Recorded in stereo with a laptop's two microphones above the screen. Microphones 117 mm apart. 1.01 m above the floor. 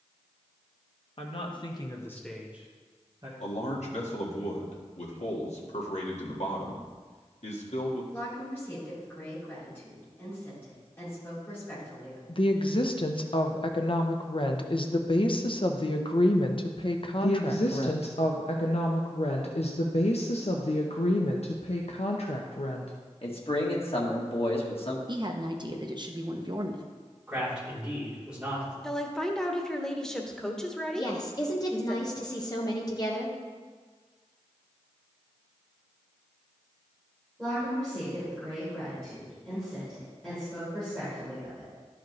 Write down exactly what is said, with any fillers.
I'm not thinking of the stage. I A large vessel of wood, with holes perforated in the bottom, is filled with Blocker received it with grave gratitude and sipped it and spoke respectfully. The existence of economic rent is the basis of the agreement to pay The contract existence rent. of economic rent is the basis of the agreement to pay contract rent. In spring and summer, boys with some He had an idea that it should be one of your men. Kraft, indeed, was not. Shall I find out if your ladyship's coach is ready? Yes, isn't it He said- nice to see so many together? Blocker received it with grave gratitude and sipped it and spoke respectfully of it.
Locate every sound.
1.2 s a man speaking: 55° left (ahead or behind), 1.3 m; by 3.3 s 40° right (ahead or behind), 1.3 m
3.4 s a man speaking: 75° left (ahead or behind), 1.5 m
8.1 s a woman speaking: 20° left (ahead or behind), 3.5 m
12.3 s a woman speaking: 50° left (ahead or behind), 0.7 m
17.1 s a woman speaking: 65° left (ahead or behind), 0.6 m
23.2 s a man speaking: 55° left (ahead or behind), 1.5 m
25.1 s a woman speaking: 40° right (ahead or behind), 0.8 m
27.3 s a man speaking: 10° right (ahead or behind), 3 m
28.8 s a woman speaking: 5° left (ahead or behind), 1.1 m
30.9 s a woman speaking: 35° left (ahead or behind), 1.2 m
37.4 s a woman speaking: 5° left (ahead or behind), 3 m